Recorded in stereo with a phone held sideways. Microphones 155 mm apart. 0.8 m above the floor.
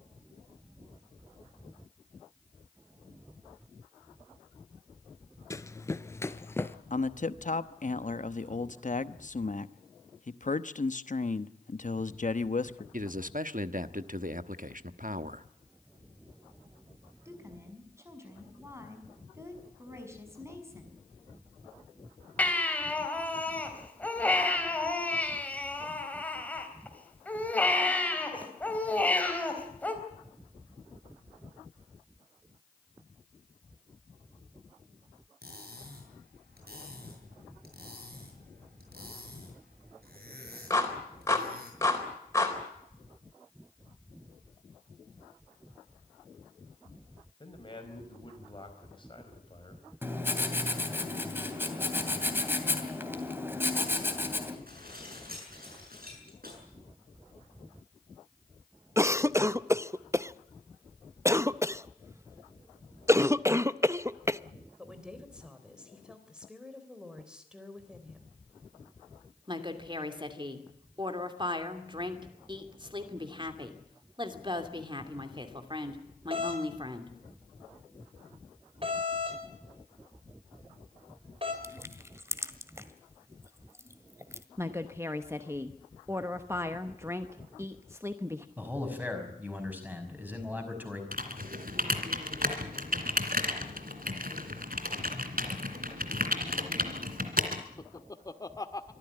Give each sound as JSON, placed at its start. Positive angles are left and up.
{"t": 5.5, "sound": "running footsteps", "side_deg": 20, "distance_m": 0.8}
{"t": 6.9, "sound": "a man speaking", "side_deg": 55, "distance_m": 1.0}
{"t": 12.9, "sound": "a man speaking", "side_deg": -60, "distance_m": 1.1}
{"t": 17.2, "sound": "a woman speaking", "side_deg": -15, "distance_m": 5.5}
{"t": 22.4, "sound": "a baby crying", "side_deg": 10, "distance_m": 3.5}
{"t": 35.4, "sound": "cutlery clinking", "side_deg": -80, "distance_m": 6.5}
{"t": 40.7, "sound": "a clap", "side_deg": 20, "distance_m": 4.0}
{"t": 47.4, "sound": "a man speaking", "side_deg": 30, "distance_m": 5.0}
{"t": 50.0, "sound": "writing", "side_deg": -15, "distance_m": 3.0}
{"t": 54.7, "sound": "dishes clattering", "side_deg": -70, "distance_m": 7.5}
{"t": 59.0, "sound": "a cough", "side_deg": -20, "distance_m": 0.5}
{"t": 64.8, "sound": "a woman speaking", "side_deg": -5, "distance_m": 3.5}
{"t": 69.5, "sound": "a woman speaking", "side_deg": -30, "distance_m": 2.5}
{"t": 76.3, "sound": "a doorbell", "side_deg": -35, "distance_m": 5.0}
{"t": 81.6, "sound": "crushing", "side_deg": -15, "distance_m": 1.6}
{"t": 84.6, "sound": "a woman speaking", "side_deg": -15, "distance_m": 1.0}
{"t": 88.6, "sound": "a man speaking", "side_deg": -10, "distance_m": 5.0}
{"t": 91.1, "sound": "typing on a keyboard", "side_deg": -65, "distance_m": 2.5}
{"t": 97.8, "sound": "laughter", "side_deg": 25, "distance_m": 1.7}